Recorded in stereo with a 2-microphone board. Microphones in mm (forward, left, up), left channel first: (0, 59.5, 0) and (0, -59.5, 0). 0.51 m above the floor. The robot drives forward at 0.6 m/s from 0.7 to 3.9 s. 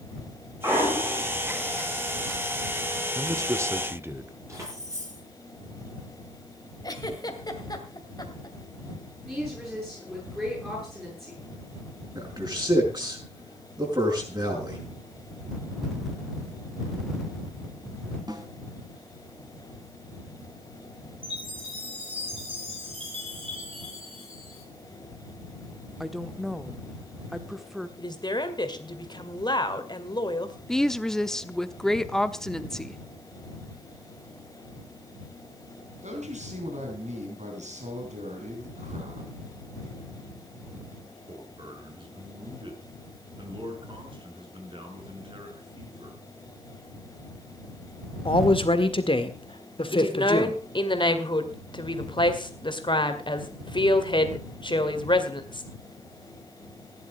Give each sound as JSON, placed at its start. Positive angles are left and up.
{"t": 0.6, "sound": "a clunk", "side_deg": -30, "distance_m": 6.5}
{"t": 3.1, "sound": "a man speaking", "side_deg": -30, "distance_m": 0.9}
{"t": 4.5, "sound": "keys jangling", "side_deg": -25, "distance_m": 9.0}
{"t": 6.8, "sound": "a giggle", "side_deg": 35, "distance_m": 2.0}
{"t": 9.3, "sound": "a woman speaking", "side_deg": -15, "distance_m": 8.5}
{"t": 12.2, "sound": "a man speaking", "side_deg": -35, "distance_m": 6.0}
{"t": 18.3, "sound": "a snare drum", "side_deg": -35, "distance_m": 2.5}
{"t": 21.2, "sound": "a chime", "side_deg": -50, "distance_m": 9.5}
{"t": 26.0, "sound": "a woman speaking", "side_deg": 0, "distance_m": 1.0}
{"t": 28.0, "sound": "a woman speaking", "side_deg": 35, "distance_m": 2.0}
{"t": 30.7, "sound": "a woman speaking", "side_deg": 5, "distance_m": 0.8}
{"t": 36.0, "sound": "a man speaking", "side_deg": -75, "distance_m": 3.5}
{"t": 41.3, "sound": "a man speaking", "side_deg": -45, "distance_m": 6.0}
{"t": 48.2, "sound": "a man speaking", "side_deg": 45, "distance_m": 1.8}
{"t": 49.9, "sound": "a woman speaking", "side_deg": 40, "distance_m": 2.0}